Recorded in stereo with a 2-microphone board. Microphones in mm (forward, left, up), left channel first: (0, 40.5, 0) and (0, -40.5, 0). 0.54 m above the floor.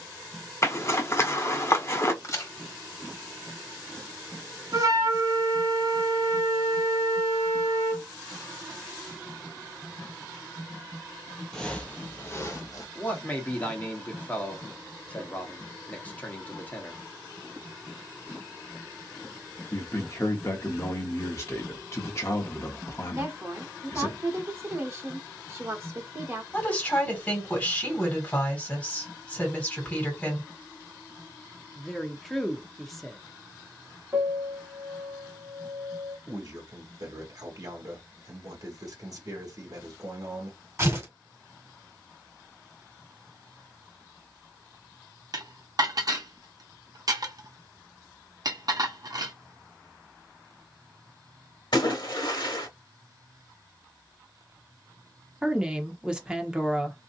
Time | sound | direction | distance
0.6 | a zipper | 35° left (ahead or behind) | 0.6 m
2.2 | a crack | 40° left (ahead or behind) | 1.4 m
4.7 | a flute | 45° right (ahead or behind) | 1.5 m
11.5 | footsteps | 5° left (ahead or behind) | 0.9 m
12.9 | a man speaking | 20° left (ahead or behind) | 1.0 m
19.7 | a man speaking | 35° left (ahead or behind) | 0.8 m
23.2 | a woman speaking | 35° right (ahead or behind) | 1.0 m
26.5 | a woman speaking | 20° left (ahead or behind) | 1.9 m
31.8 | a woman speaking | centre (ahead or behind) | 0.6 m
34.1 | a piano | 30° right (ahead or behind) | 1.3 m
36.3 | a man speaking | 45° right (ahead or behind) | 1.5 m
40.8 | tearing paper | 35° right (ahead or behind) | 1.7 m
45.3 | dishes clattering | 50° right (ahead or behind) | 0.6 m
51.7 | a splash | 65° left (ahead or behind) | 0.9 m
55.4 | a woman speaking | 10° right (ahead or behind) | 0.8 m